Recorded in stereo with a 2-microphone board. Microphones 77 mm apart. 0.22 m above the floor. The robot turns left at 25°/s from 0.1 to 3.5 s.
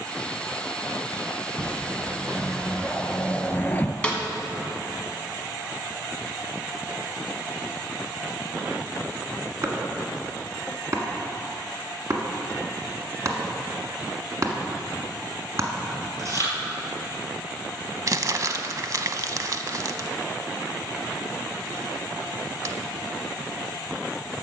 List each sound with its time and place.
1.6 s a whoosh: 25° right (ahead or behind), 0.6 m; by 3.9 s 20° left (ahead or behind), 0.6 m
4.0 s a snare drum: 15° left (ahead or behind), 1.5 m
9.6 s chopping: 40° right (ahead or behind), 1.5 m
16.2 s chewing: 45° right (ahead or behind), 2.5 m
18.1 s crumpling: 45° right (ahead or behind), 0.6 m